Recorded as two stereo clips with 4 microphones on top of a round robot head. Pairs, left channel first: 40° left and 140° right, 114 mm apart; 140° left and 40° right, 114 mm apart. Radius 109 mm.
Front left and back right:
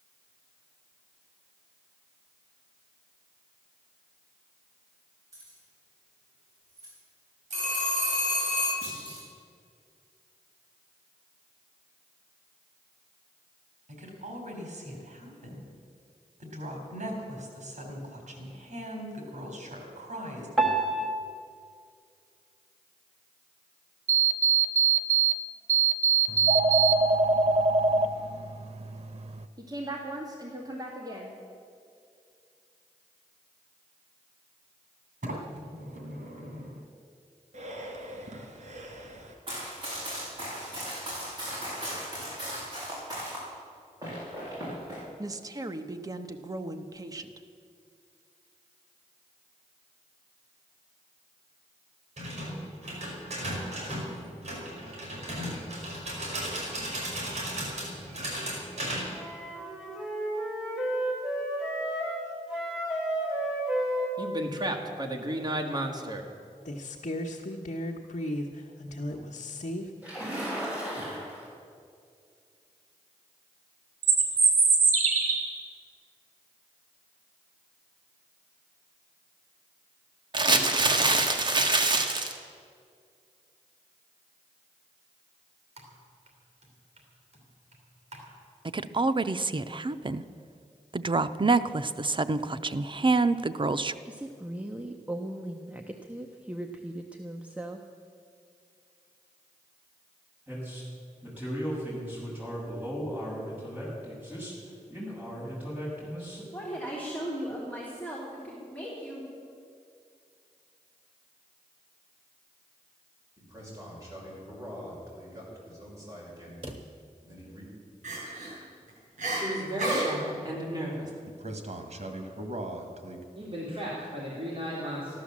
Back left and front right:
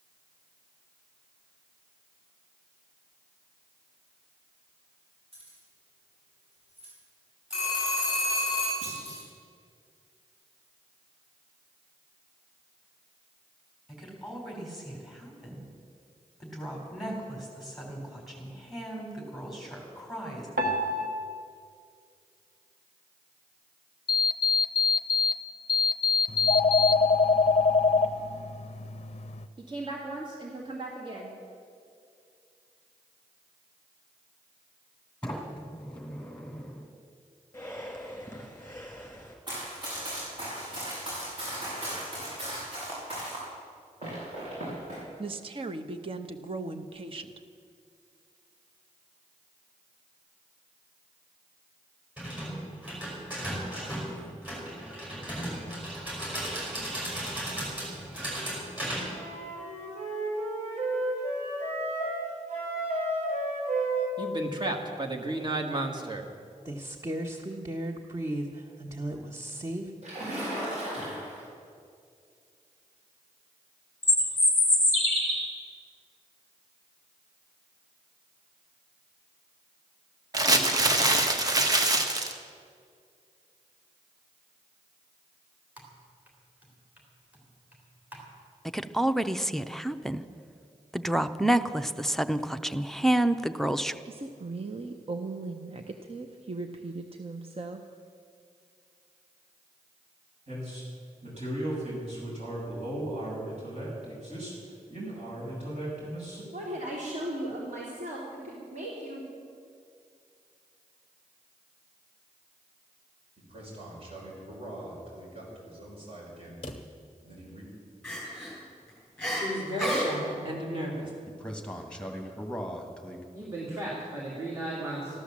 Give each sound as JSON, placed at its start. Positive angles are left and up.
{"t": 5.3, "sound": "keys jangling", "azimuth_deg": -80, "distance_m": 7.0}
{"t": 7.5, "sound": "a phone ringing", "azimuth_deg": -120, "distance_m": 6.5}
{"t": 8.8, "sound": "a clunk", "azimuth_deg": -60, "distance_m": 7.0}
{"t": 13.9, "sound": "a woman speaking", "azimuth_deg": -125, "distance_m": 3.5}
{"t": 20.6, "sound": "a piano", "azimuth_deg": -50, "distance_m": 1.1}
{"t": 24.1, "sound": "an alarm clock", "azimuth_deg": -165, "distance_m": 0.5}
{"t": 26.3, "sound": "a phone ringing", "azimuth_deg": 180, "distance_m": 0.5}
{"t": 29.6, "sound": "a woman speaking", "azimuth_deg": -85, "distance_m": 2.0}
{"t": 35.2, "sound": "a sliding door", "azimuth_deg": -135, "distance_m": 2.0}
{"t": 37.5, "sound": "breathing", "azimuth_deg": -145, "distance_m": 2.0}
{"t": 39.5, "sound": "running footsteps", "azimuth_deg": -95, "distance_m": 7.0}
{"t": 45.2, "sound": "a woman speaking", "azimuth_deg": -80, "distance_m": 0.8}
{"t": 52.2, "sound": "a rattle", "azimuth_deg": -115, "distance_m": 5.0}
{"t": 59.1, "sound": "a flute", "azimuth_deg": -60, "distance_m": 4.5}
{"t": 64.2, "sound": "a man speaking", "azimuth_deg": -90, "distance_m": 1.7}
{"t": 66.7, "sound": "a woman speaking", "azimuth_deg": 20, "distance_m": 1.0}
{"t": 70.0, "sound": "a splash", "azimuth_deg": -60, "distance_m": 7.0}
{"t": 74.0, "sound": "a bird", "azimuth_deg": -145, "distance_m": 1.9}
{"t": 80.3, "sound": "crumpling", "azimuth_deg": -95, "distance_m": 1.3}
{"t": 85.8, "sound": "typing on a keyboard", "azimuth_deg": -115, "distance_m": 2.5}
{"t": 88.7, "sound": "a woman speaking", "azimuth_deg": -130, "distance_m": 0.6}
{"t": 94.0, "sound": "a woman speaking", "azimuth_deg": -65, "distance_m": 0.8}
{"t": 100.5, "sound": "a man speaking", "azimuth_deg": -65, "distance_m": 7.0}
{"t": 106.5, "sound": "a woman speaking", "azimuth_deg": -40, "distance_m": 3.0}
{"t": 113.4, "sound": "a man speaking", "azimuth_deg": -75, "distance_m": 5.5}
{"t": 116.6, "sound": "a drawer", "azimuth_deg": 180, "distance_m": 0.5}
{"t": 118.0, "sound": "crying", "azimuth_deg": -130, "distance_m": 7.0}
{"t": 119.4, "sound": "a woman speaking", "azimuth_deg": -85, "distance_m": 4.0}
{"t": 121.3, "sound": "a man speaking", "azimuth_deg": -135, "distance_m": 1.9}
{"t": 123.3, "sound": "a man speaking", "azimuth_deg": -105, "distance_m": 3.0}